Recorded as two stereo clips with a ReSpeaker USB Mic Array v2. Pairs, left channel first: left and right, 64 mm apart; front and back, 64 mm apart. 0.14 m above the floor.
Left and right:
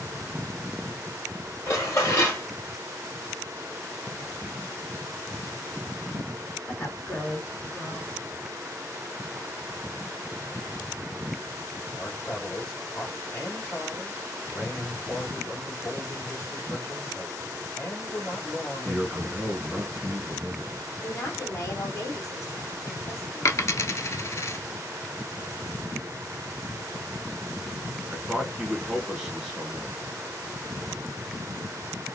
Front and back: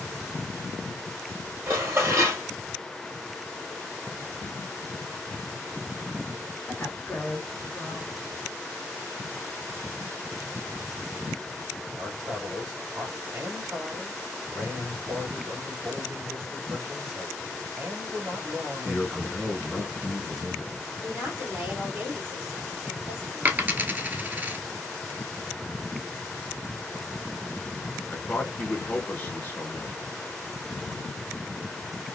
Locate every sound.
1.7 s dishes clattering: 130° left, 2.5 m
6.7 s a woman speaking: 40° left, 2.0 m
12.0 s a man speaking: 130° left, 3 m
18.8 s a man speaking: 65° right, 1.1 m
21.0 s a woman speaking: 130° left, 3 m
23.4 s a dropped coin: 120° left, 0.6 m
28.1 s a man speaking: 20° right, 1.3 m